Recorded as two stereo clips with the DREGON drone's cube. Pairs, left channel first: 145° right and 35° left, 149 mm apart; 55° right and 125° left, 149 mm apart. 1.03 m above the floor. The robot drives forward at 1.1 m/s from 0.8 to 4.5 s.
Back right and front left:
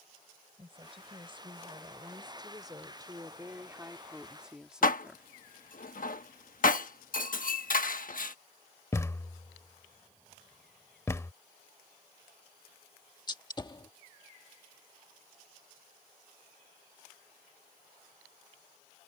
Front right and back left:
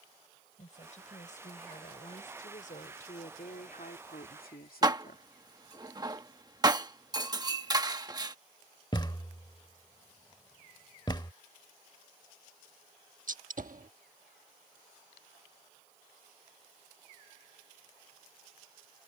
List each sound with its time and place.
0.6 s a woman speaking: 20° right; by 5.3 s 50° right
4.8 s dishes clattering: 170° right
8.9 s a thud: 90° right
13.3 s a gunshot: 150° left